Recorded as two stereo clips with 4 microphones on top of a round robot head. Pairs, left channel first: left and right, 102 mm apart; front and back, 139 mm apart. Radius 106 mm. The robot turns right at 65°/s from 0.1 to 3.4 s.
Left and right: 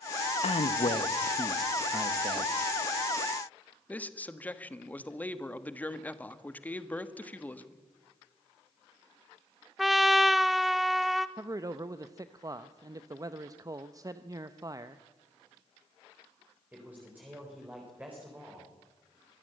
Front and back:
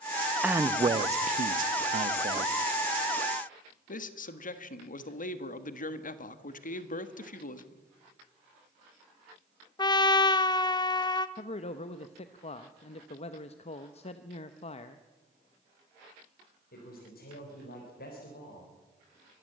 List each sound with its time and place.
0.4 s a man speaking: 100° left, 0.8 m; by 2.5 s 125° right, 0.8 m
3.9 s a man speaking: 15° left, 1.5 m
9.8 s a trumpet: straight ahead, 1.0 m
11.4 s a man speaking: 40° right, 0.8 m
16.7 s a man speaking: 15° right, 4.5 m